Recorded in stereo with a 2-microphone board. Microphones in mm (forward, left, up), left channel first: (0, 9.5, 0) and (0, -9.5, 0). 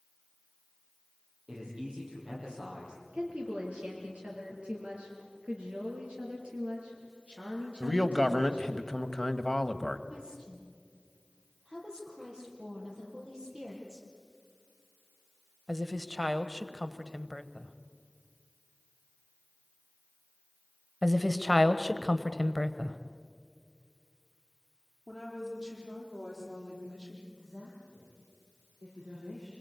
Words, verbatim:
It is easy to emphasize. Can people enchant each other too much, cajole each other too much, charm each other? Real government had become a kind of oligarchy. Question. How was Christ born of the Holy Spirit? As if his child should comfort him, Bertha. As if his child should comfort him, Bertha. When I was in Chicago, I saw like the Michigan. Exactly. If the donation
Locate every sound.
1.5 s a man speaking: 50° right (ahead or behind), 9 m; by 3.0 s 45° right (ahead or behind), 10 m
3.1 s a woman speaking: 80° right, 4.5 m
7.8 s a man speaking: 20° left (ahead or behind), 1.4 m
10.1 s a woman speaking: 35° right (ahead or behind), 7 m
15.7 s a woman speaking: 10° left (ahead or behind), 1.2 m
21.0 s a woman speaking: 5° left (ahead or behind), 1.0 m
25.1 s a woman speaking: 10° right (ahead or behind), 9 m
27.3 s a woman speaking: 30° right (ahead or behind), 9 m